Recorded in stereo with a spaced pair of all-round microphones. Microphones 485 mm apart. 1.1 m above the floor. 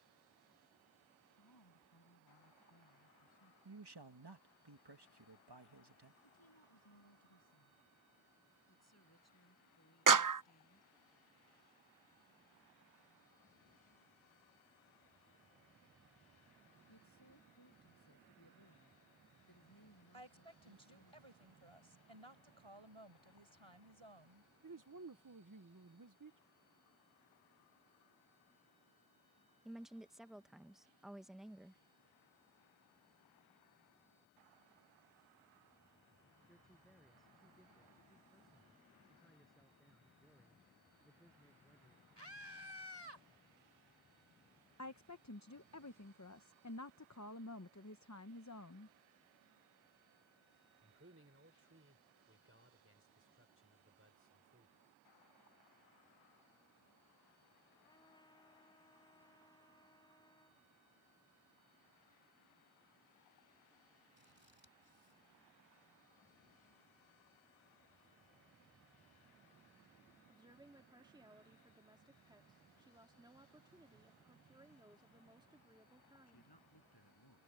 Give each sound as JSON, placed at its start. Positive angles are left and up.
{"t": 1.4, "sound": "a woman speaking", "side_deg": 55}
{"t": 3.6, "sound": "a man speaking", "side_deg": -55}
{"t": 6.2, "sound": "a woman speaking", "side_deg": 75}
{"t": 8.7, "sound": "a woman speaking", "side_deg": 35}
{"t": 10.1, "sound": "a clap", "side_deg": -45}
{"t": 16.9, "sound": "a woman speaking", "side_deg": 45}
{"t": 20.1, "sound": "a woman speaking", "side_deg": -85}
{"t": 24.6, "sound": "a man speaking", "side_deg": -40}
{"t": 29.6, "sound": "a woman speaking", "side_deg": 0}
{"t": 36.5, "sound": "a man speaking", "side_deg": 0}
{"t": 42.2, "sound": "a scream", "side_deg": 60}
{"t": 44.8, "sound": "a woman speaking", "side_deg": 35}
{"t": 50.8, "sound": "a man speaking", "side_deg": -30}
{"t": 57.8, "sound": "a trumpet", "side_deg": 10}
{"t": 64.2, "sound": "scissors", "side_deg": -70}
{"t": 70.3, "sound": "a woman speaking", "side_deg": -10}
{"t": 76.3, "sound": "a man speaking", "side_deg": 55}